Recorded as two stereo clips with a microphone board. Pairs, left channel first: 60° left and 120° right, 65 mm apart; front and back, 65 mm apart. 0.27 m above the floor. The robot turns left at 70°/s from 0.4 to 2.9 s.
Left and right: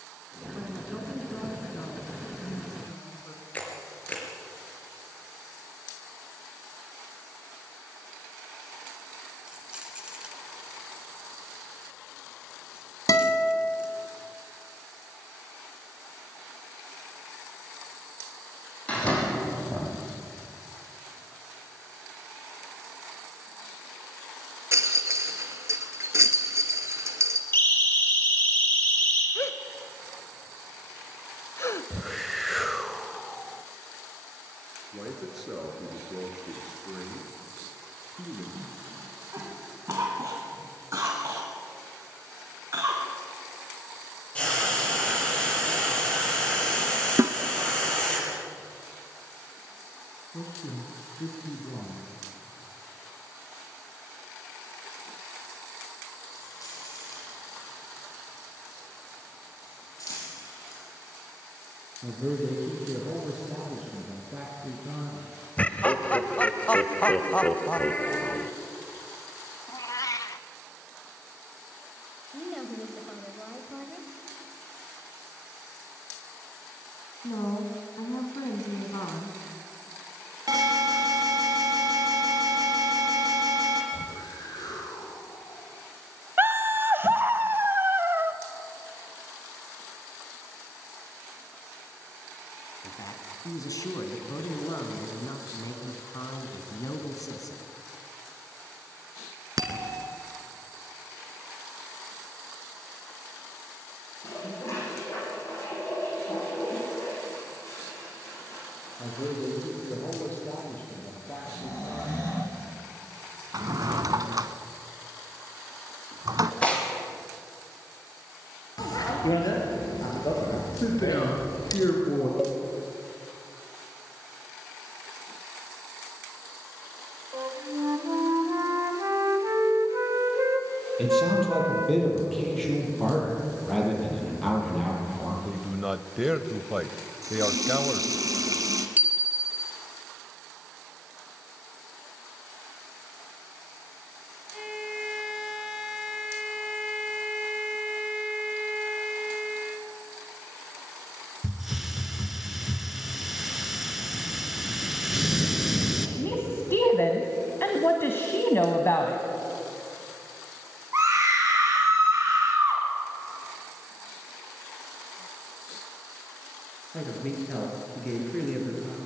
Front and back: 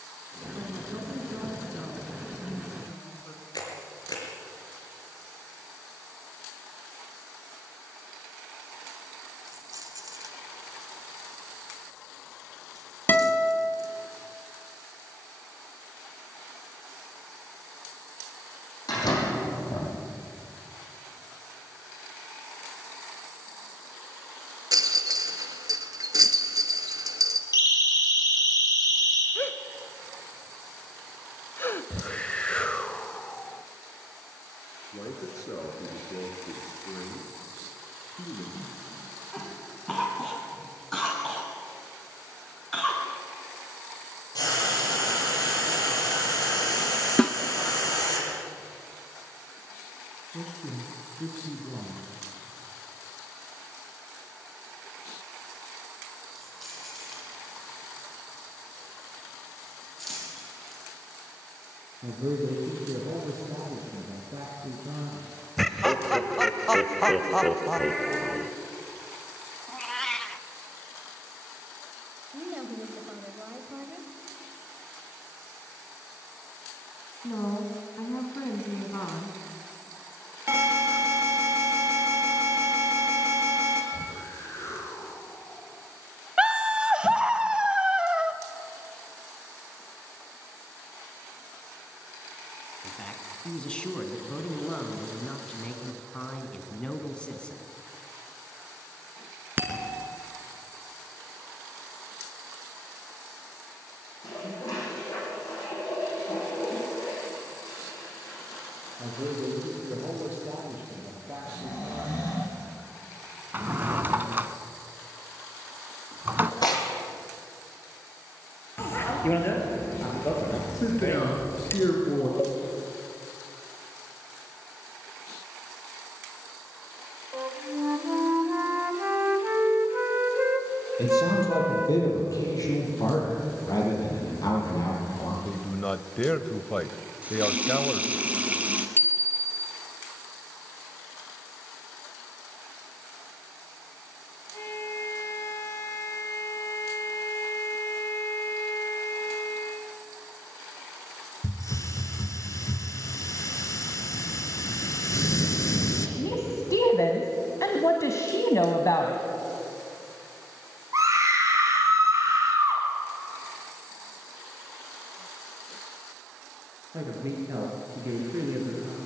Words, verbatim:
그러면 조금 좋아졌죠? 이미지적인 것도. Life itself is both extreme, healing, Question fifty-one. I've heard they keep their whole establishment on factory farms. You know who is the father, right, partner? No, I have friends nearby. In fact, he was assured that voting alone was enough to make him define a noble citizen. I've heard they keep the whole establishment on factory farms. You want that? Sit down. Here, boy. It sounds like a bit of a casual barter rather than an out-and-out war. They do not dare to fight. They are cowards. Miss Stevens? And what does she know about it? I don't need help. She gave freely of her time.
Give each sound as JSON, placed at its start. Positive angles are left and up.
{"t": 0.6, "sound": "a woman speaking", "azimuth_deg": -170, "distance_m": 4.0}
{"t": 3.5, "sound": "a camera shutter", "azimuth_deg": -5, "distance_m": 5.0}
{"t": 9.5, "sound": "keys jangling", "azimuth_deg": 165, "distance_m": 2.0}
{"t": 13.1, "sound": "a guitar", "azimuth_deg": 55, "distance_m": 2.5}
{"t": 18.9, "sound": "a door slam", "azimuth_deg": -10, "distance_m": 7.5}
{"t": 24.7, "sound": "a rattle", "azimuth_deg": -165, "distance_m": 1.8}
{"t": 27.5, "sound": "a siren", "azimuth_deg": 5, "distance_m": 7.5}
{"t": 29.4, "sound": "a gasp", "azimuth_deg": 40, "distance_m": 0.5}
{"t": 31.9, "sound": "a whoosh", "azimuth_deg": -35, "distance_m": 0.8}
{"t": 34.9, "sound": "a man speaking", "azimuth_deg": -35, "distance_m": 4.0}
{"t": 38.5, "sound": "a cough", "azimuth_deg": -80, "distance_m": 3.0}
{"t": 44.4, "sound": "frying", "azimuth_deg": -10, "distance_m": 6.5}
{"t": 47.2, "sound": "a snare drum", "azimuth_deg": -80, "distance_m": 0.7}
{"t": 50.3, "sound": "a man speaking", "azimuth_deg": 85, "distance_m": 3.0}
{"t": 56.4, "sound": "keys jangling", "azimuth_deg": 90, "distance_m": 7.5}
{"t": 62.0, "sound": "a man speaking", "azimuth_deg": 160, "distance_m": 3.5}
{"t": 65.6, "sound": "laughter", "azimuth_deg": 85, "distance_m": 1.2}
{"t": 69.7, "sound": "a cat meowing", "azimuth_deg": 80, "distance_m": 1.0}
{"t": 72.3, "sound": "a woman speaking", "azimuth_deg": 140, "distance_m": 1.4}
{"t": 77.2, "sound": "a woman speaking", "azimuth_deg": 50, "distance_m": 3.5}
{"t": 80.5, "sound": "an alarm", "azimuth_deg": -135, "distance_m": 4.0}
{"t": 83.9, "sound": "a whoosh", "azimuth_deg": 45, "distance_m": 3.0}
{"t": 86.4, "sound": "laughter", "azimuth_deg": -115, "distance_m": 1.2}
{"t": 92.8, "sound": "a man speaking", "azimuth_deg": 75, "distance_m": 2.5}
{"t": 99.6, "sound": "a bell", "azimuth_deg": -125, "distance_m": 2.0}
{"t": 104.2, "sound": "dishes clattering", "azimuth_deg": 20, "distance_m": 9.5}
{"t": 109.0, "sound": "a man speaking", "azimuth_deg": 120, "distance_m": 7.0}
{"t": 111.3, "sound": "snoring", "azimuth_deg": 30, "distance_m": 10.0}
{"t": 113.5, "sound": "a drawer", "azimuth_deg": -120, "distance_m": 1.1}
{"t": 116.6, "sound": "tearing paper", "azimuth_deg": -10, "distance_m": 3.5}
{"t": 118.8, "sound": "a bicycle bell", "azimuth_deg": 50, "distance_m": 3.5}
{"t": 120.7, "sound": "a man speaking", "azimuth_deg": 30, "distance_m": 4.0}
{"t": 122.4, "sound": "a cowbell", "azimuth_deg": -25, "distance_m": 1.0}
{"t": 127.3, "sound": "a flute", "azimuth_deg": -125, "distance_m": 1.7}
{"t": 131.0, "sound": "a man speaking", "azimuth_deg": -25, "distance_m": 6.5}
{"t": 135.4, "sound": "a man speaking", "azimuth_deg": -50, "distance_m": 1.0}
{"t": 137.2, "sound": "a running tap", "azimuth_deg": -115, "distance_m": 1.7}
{"t": 139.0, "sound": "a bicycle bell", "azimuth_deg": -60, "distance_m": 2.0}
{"t": 144.5, "sound": "a violin", "azimuth_deg": -40, "distance_m": 2.0}
{"t": 151.4, "sound": "a hiss", "azimuth_deg": -35, "distance_m": 2.0}
{"t": 156.2, "sound": "a woman speaking", "azimuth_deg": 15, "distance_m": 1.7}
{"t": 160.9, "sound": "a scream", "azimuth_deg": -165, "distance_m": 3.0}
{"t": 166.9, "sound": "a man speaking", "azimuth_deg": 140, "distance_m": 6.5}